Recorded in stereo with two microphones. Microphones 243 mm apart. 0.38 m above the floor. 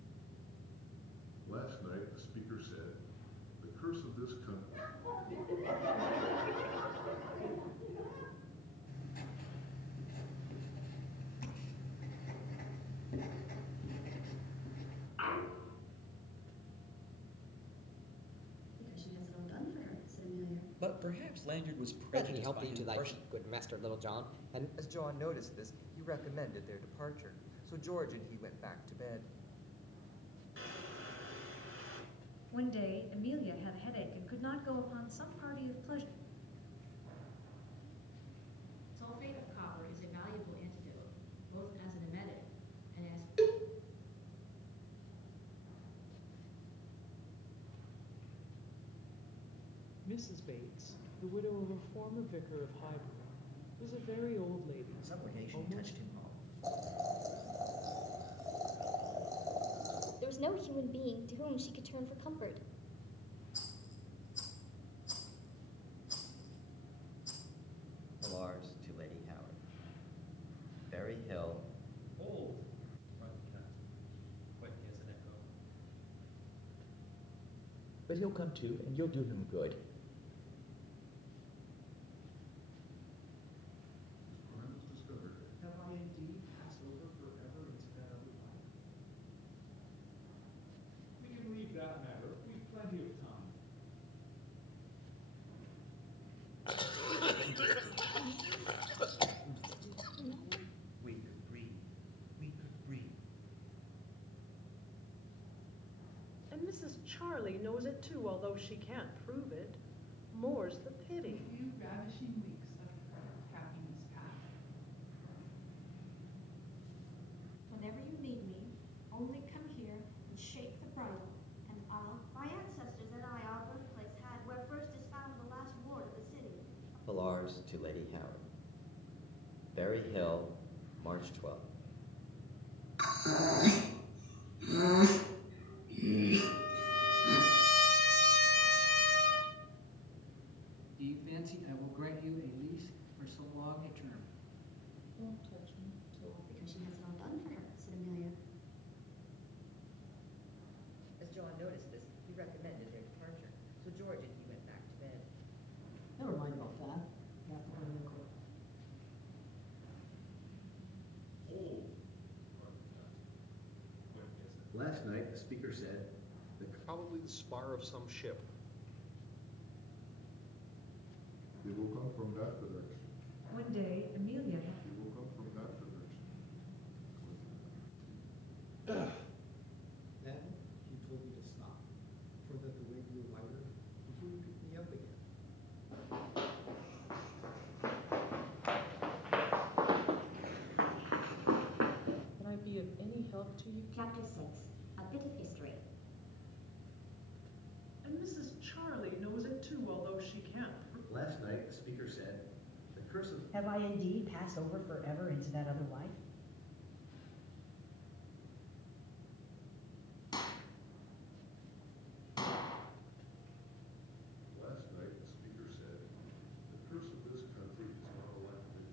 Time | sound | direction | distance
1.5 | a man speaking | 70° left (ahead or behind) | 3.5 m
4.7 | laughter | 30° left (ahead or behind) | 7.5 m
8.9 | writing | 35° left (ahead or behind) | 2.5 m
15.2 | a clunk | 70° left (ahead or behind) | 1.1 m
18.8 | a woman speaking | 55° left (ahead or behind) | 5 m
20.8 | a man speaking | 35° right (ahead or behind) | 1.2 m
22.1 | a man speaking | 25° right (ahead or behind) | 0.9 m
24.8 | a woman speaking | 15° left (ahead or behind) | 1.2 m
30.6 | a drawer | 55° right (ahead or behind) | 2 m
32.5 | a woman speaking | 65° left (ahead or behind) | 1.9 m
39.0 | a woman speaking | 40° left (ahead or behind) | 3.5 m
43.4 | a cowbell | centre (ahead or behind) | 3 m
50.0 | a woman speaking | 25° left (ahead or behind) | 1.0 m
55.0 | a man speaking | 50° right (ahead or behind) | 2 m
56.6 | boiling | 10° right (ahead or behind) | 2.5 m
60.2 | a woman speaking | 25° left (ahead or behind) | 1.3 m
63.5 | a rattle | 50° left (ahead or behind) | 4 m
68.2 | a man speaking | centre (ahead or behind) | 2 m
72.2 | a man speaking | 45° right (ahead or behind) | 2.5 m
78.1 | a man speaking | 20° left (ahead or behind) | 0.9 m
84.3 | a man speaking | 15° left (ahead or behind) | 6 m
85.6 | a man speaking | 15° left (ahead or behind) | 6 m
91.2 | a man speaking | 40° left (ahead or behind) | 6 m
96.7 | a cough | 20° left (ahead or behind) | 0.8 m
101.0 | a man speaking | 40° right (ahead or behind) | 2 m
106.5 | a woman speaking | 5° right (ahead or behind) | 1.5 m
111.3 | a woman speaking | 25° left (ahead or behind) | 3.5 m
117.7 | a woman speaking | 30° left (ahead or behind) | 3 m
122.3 | a woman speaking | 5° left (ahead or behind) | 4 m
127.1 | a man speaking | 20° left (ahead or behind) | 1.8 m
133.0 | breathing | 45° right (ahead or behind) | 3.5 m
136.4 | a trumpet | 35° left (ahead or behind) | 6 m
141.0 | a man speaking | 70° right (ahead or behind) | 2.5 m
145.2 | a woman speaking | 20° left (ahead or behind) | 4.5 m
146.5 | a woman speaking | centre (ahead or behind) | 4 m
151.2 | a woman speaking | 45° right (ahead or behind) | 1.4 m
156.2 | a man speaking | 15° left (ahead or behind) | 3 m
161.5 | a man speaking | 50° left (ahead or behind) | 8.5 m
164.7 | a man speaking | 50° right (ahead or behind) | 3.5 m
166.9 | a man speaking | centre (ahead or behind) | 1.3 m
171.6 | a man speaking | 10° right (ahead or behind) | 3 m
173.5 | a woman speaking | 65° right (ahead or behind) | 2 m
174.8 | a man speaking | centre (ahead or behind) | 3.5 m
178.9 | a gasp | 5° right (ahead or behind) | 2.5 m
180.2 | a man speaking | 5° left (ahead or behind) | 6 m
185.9 | running footsteps | 20° left (ahead or behind) | 5.5 m
192.4 | a woman speaking | 15° left (ahead or behind) | 1.8 m
193.9 | a woman speaking | 70° left (ahead or behind) | 4 m
198.0 | a woman speaking | 60° right (ahead or behind) | 3 m
201.1 | a man speaking | 75° left (ahead or behind) | 5.5 m
203.5 | a man speaking | 10° left (ahead or behind) | 2.0 m
210.3 | a gunshot | 15° left (ahead or behind) | 1.4 m
214.5 | a man speaking | 60° left (ahead or behind) | 7 m